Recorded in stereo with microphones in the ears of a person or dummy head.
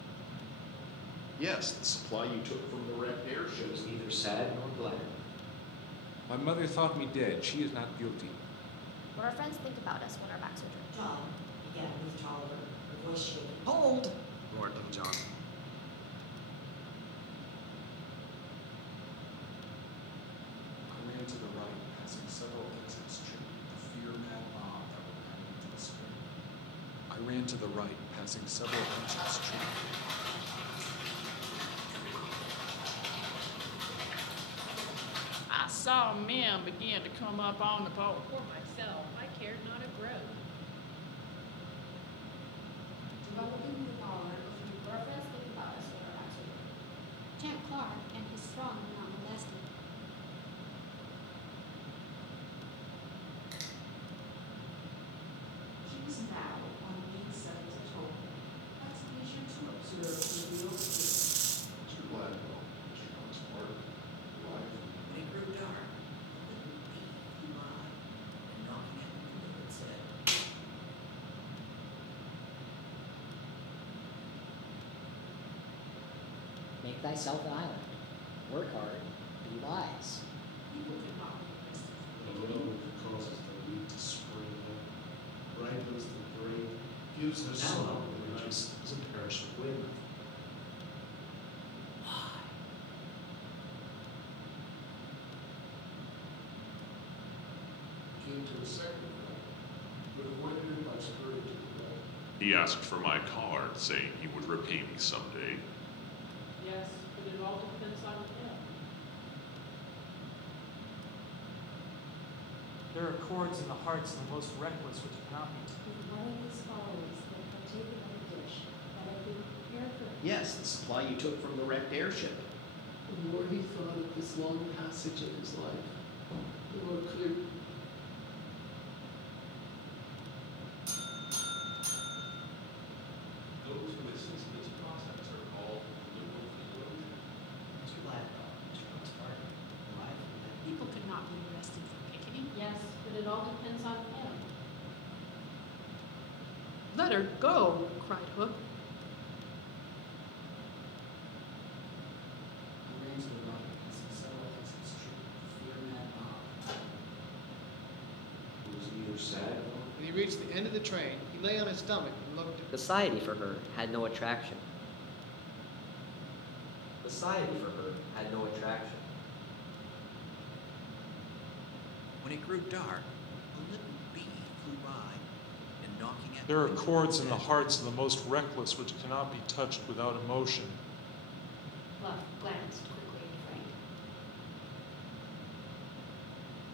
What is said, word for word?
Yes, the supply you took from the wrecked airship is neither sad nor glad. My mother thought me dead. She is not guilty. What our friends think about us when our backs are turned. John began with Tolliver, her voice shaking. Hold! roared Little John. I ran to the right, passing several exits, tripping the fear-mad mob that were running into the spring. I ran to the right, passing several exits, tripping. I saw men begin to come up on the boat. For myself, I cared not a groat. Developing the power of the our friends think about us with our accident. Champ Clark and his throng were not molested. She was now on being settled at home. That's leisure to observe the real thing. Too glad, though, she becomes part of life. When it grew dark, the little thief flew by, and knocking at the window it said, "Make thyself an island. Work hard. Be wise." People did not be arrested. The road causes the wheat to spring up. Bright was the grain, gives her song the riches as a perish of wind. Why? Came to a second night, but avoided it by scurrying to the right. He asked for my card, saying he would repay me someday. Yes, but it all depends on him. There are chords in the hearts of the most reckless which cannot be taken. With one of these followers that partaken of the dish that had been prepared for him. Yes, the supply you took from the wrecked airship. The more he thought of this long passage of his life, the more clear. Those who listen to this process are called liberal theologians. Too glad about Mister Cook's part. People could not be arrested for picketing. Yes, but it all depends on him. Let her go, cried Hook. I ran to the right, passing several exits, tripping the fear-mad mob. It was neither sad nor. When he reached the end of the train, he lay on his stomach and looked at. Society for her had no attraction. Society for her had no attraction. When it grew dark, a little bee flew by, and knocking at. There are chords in the hearts of the most reckless which cannot be touched without emotion. Fluff glanced quickly at Frank.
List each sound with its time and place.
1.4 s a man speaking: 5° right (ahead or behind), 0.6 m; by 3.9 s 35° left (ahead or behind), 1.4 m
3.6 s a man speaking: 5° right (ahead or behind), 1.7 m
6.3 s a man speaking: 50° left (ahead or behind), 0.6 m
9.2 s a woman speaking: 65° left (ahead or behind), 0.6 m
10.9 s a man speaking: 55° right (ahead or behind), 3 m
13.7 s a man speaking: 75° right (ahead or behind), 0.5 m
15.0 s a finger snap: 70° left (ahead or behind), 2.5 m
20.9 s a man speaking: 75° left (ahead or behind), 1.8 m
27.1 s a man speaking: 70° left (ahead or behind), 0.6 m
28.6 s a splash: 5° left (ahead or behind), 1.4 m
35.5 s a woman speaking: 50° left (ahead or behind), 0.6 m
38.3 s a woman speaking: 40° right (ahead or behind), 0.5 m
43.2 s a woman speaking: 80° left, 2.5 m
44.8 s a woman speaking: 30° right (ahead or behind), 1.8 m
47.4 s a woman speaking: 30° right (ahead or behind), 0.6 m
53.5 s a finger snap: 60° right (ahead or behind), 1.6 m
55.9 s a woman speaking: 70° right (ahead or behind), 1.1 m
60.0 s tape being pulled: 65° right (ahead or behind), 0.5 m
61.8 s a man speaking: 35° right (ahead or behind), 1.5 m
65.1 s a man speaking: 45° right (ahead or behind), 1.6 m
70.3 s a snare drum: 10° right (ahead or behind), 1.6 m
76.8 s a man speaking: 15° left (ahead or behind), 0.6 m
80.7 s a woman speaking: 70° right (ahead or behind), 2.5 m
82.2 s a man speaking: 80° left, 2.5 m
87.5 s a man speaking: 40° left (ahead or behind), 2.5 m
92.0 s whispering: 10° left (ahead or behind), 0.7 m
98.1 s a man speaking: 80° right, 3 m
102.4 s a man speaking: 50° left (ahead or behind), 0.7 m
106.6 s a woman speaking: 45° left (ahead or behind), 2.5 m
112.9 s a man speaking: 20° left (ahead or behind), 1.0 m
115.8 s a woman speaking: 50° left (ahead or behind), 0.9 m
120.2 s a man speaking: 50° left (ahead or behind), 0.6 m
123.1 s a woman speaking: 50° left (ahead or behind), 1.6 m
126.3 s an explosion: centre (ahead or behind), 0.6 m
130.9 s a buzzer: 45° right (ahead or behind), 2.0 m
133.5 s a man speaking: 70° right (ahead or behind), 2.5 m
137.8 s a man speaking: 45° left (ahead or behind), 2.5 m
140.7 s a woman speaking: 75° left (ahead or behind), 1.0 m
142.5 s a woman speaking: 30° left (ahead or behind), 1.3 m
146.9 s a woman speaking: 60° left (ahead or behind), 0.6 m
152.8 s a man speaking: 70° right (ahead or behind), 1.4 m
156.6 s a microwave: 75° left (ahead or behind), 2.5 m
158.6 s a man speaking: 35° right (ahead or behind), 1.2 m
160.0 s a man speaking: 50° right (ahead or behind), 0.7 m
162.7 s a man speaking: centre (ahead or behind), 0.6 m
167.0 s a man speaking: 85° left, 3 m
172.2 s a man speaking: 55° left (ahead or behind), 0.5 m
176.5 s a man speaking: 25° left (ahead or behind), 0.6 m
182.0 s a woman speaking: 40° left (ahead or behind), 1.9 m